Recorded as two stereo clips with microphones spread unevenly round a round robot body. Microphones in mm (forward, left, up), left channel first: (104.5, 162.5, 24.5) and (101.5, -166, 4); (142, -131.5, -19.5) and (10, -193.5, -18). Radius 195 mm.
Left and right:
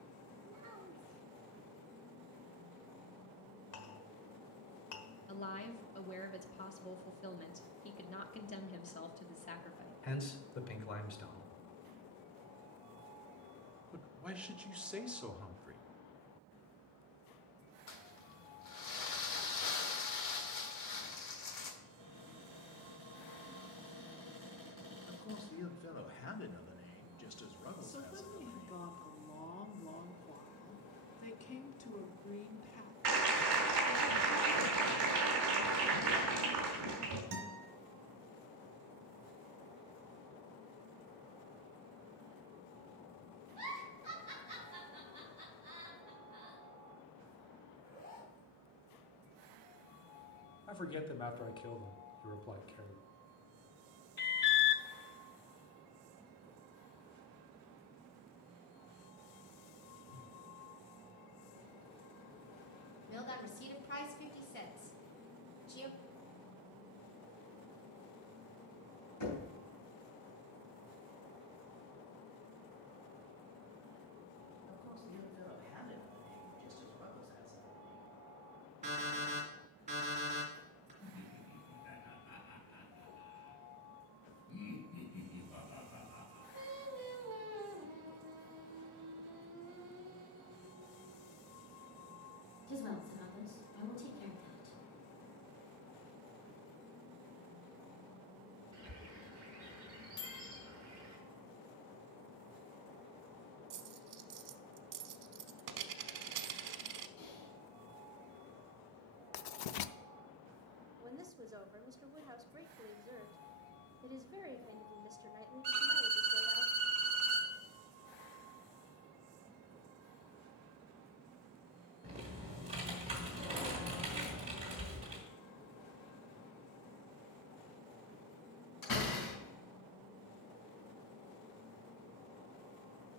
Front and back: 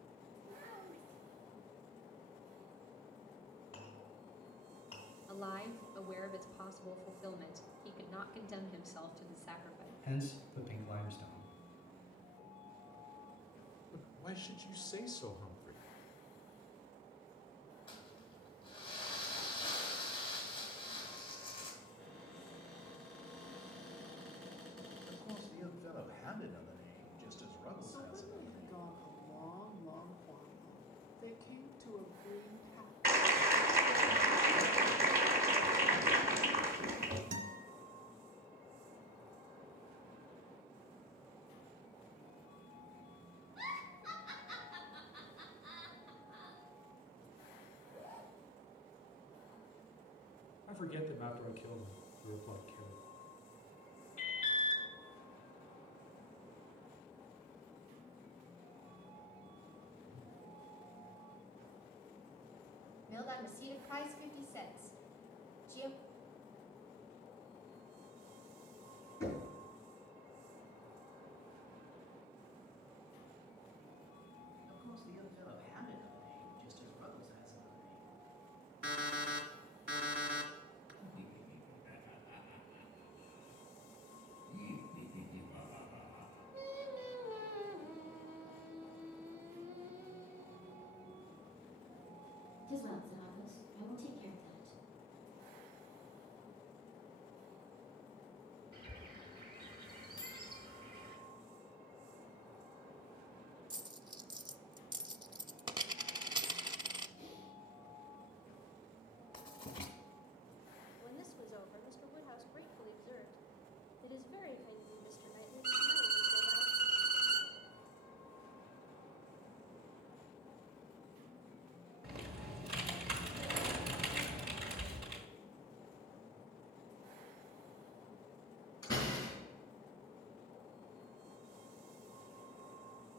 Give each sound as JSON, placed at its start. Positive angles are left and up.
{"t": 0.4, "sound": "a child speaking", "azimuth_deg": -155, "distance_m": 0.6}
{"t": 3.7, "sound": "a clink", "azimuth_deg": 80, "distance_m": 1.5}
{"t": 5.3, "sound": "a woman speaking", "azimuth_deg": 120, "distance_m": 0.8}
{"t": 10.0, "sound": "a man speaking", "azimuth_deg": 40, "distance_m": 2.0}
{"t": 13.9, "sound": "a man speaking", "azimuth_deg": -10, "distance_m": 0.8}
{"t": 17.9, "sound": "crumpling", "azimuth_deg": 100, "distance_m": 2.0}
{"t": 21.8, "sound": "a cupboard door", "azimuth_deg": 165, "distance_m": 2.5}
{"t": 25.1, "sound": "a man speaking", "azimuth_deg": 130, "distance_m": 0.9}
{"t": 27.8, "sound": "a woman speaking", "azimuth_deg": 55, "distance_m": 0.9}
{"t": 33.0, "sound": "a clap", "azimuth_deg": -140, "distance_m": 1.6}
{"t": 37.3, "sound": "a guitar", "azimuth_deg": -140, "distance_m": 2.0}
{"t": 43.5, "sound": "a giggle", "azimuth_deg": 170, "distance_m": 4.0}
{"t": 47.7, "sound": "a zipper", "azimuth_deg": 155, "distance_m": 1.6}
{"t": 50.7, "sound": "a man speaking", "azimuth_deg": 10, "distance_m": 1.4}
{"t": 54.2, "sound": "an alarm", "azimuth_deg": 30, "distance_m": 2.0}
{"t": 60.1, "sound": "a whoosh", "azimuth_deg": 125, "distance_m": 1.7}
{"t": 63.1, "sound": "a woman speaking", "azimuth_deg": 145, "distance_m": 1.4}
{"t": 69.2, "sound": "knocking", "azimuth_deg": 140, "distance_m": 3.5}
{"t": 74.7, "sound": "a man speaking", "azimuth_deg": 180, "distance_m": 2.5}
{"t": 78.8, "sound": "an alarm clock", "azimuth_deg": -165, "distance_m": 1.8}
{"t": 81.0, "sound": "laughter", "azimuth_deg": 130, "distance_m": 3.0}
{"t": 86.5, "sound": "singing", "azimuth_deg": -150, "distance_m": 1.6}
{"t": 92.7, "sound": "a woman speaking", "azimuth_deg": 105, "distance_m": 4.0}
{"t": 98.7, "sound": "a bird", "azimuth_deg": -150, "distance_m": 3.5}
{"t": 100.2, "sound": "a microwave", "azimuth_deg": 120, "distance_m": 1.6}
{"t": 103.7, "sound": "a dropped coin", "azimuth_deg": -90, "distance_m": 0.7}
{"t": 107.2, "sound": "typing on a keyboard", "azimuth_deg": 90, "distance_m": 4.0}
{"t": 109.3, "sound": "writing", "azimuth_deg": 75, "distance_m": 0.6}
{"t": 111.0, "sound": "a woman speaking", "azimuth_deg": -20, "distance_m": 0.9}
{"t": 115.6, "sound": "a violin", "azimuth_deg": -135, "distance_m": 1.8}
{"t": 122.0, "sound": "typing on a keyboard", "azimuth_deg": -165, "distance_m": 1.2}
{"t": 128.8, "sound": "a door slam", "azimuth_deg": 130, "distance_m": 3.5}